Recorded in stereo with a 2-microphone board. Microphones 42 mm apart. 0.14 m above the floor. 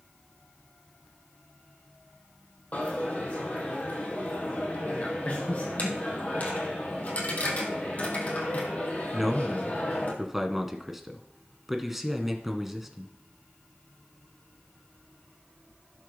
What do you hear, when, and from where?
2.7 s a dropped coin: 40° left (ahead or behind), 2 m
9.1 s a man speaking: 5° right (ahead or behind), 1.1 m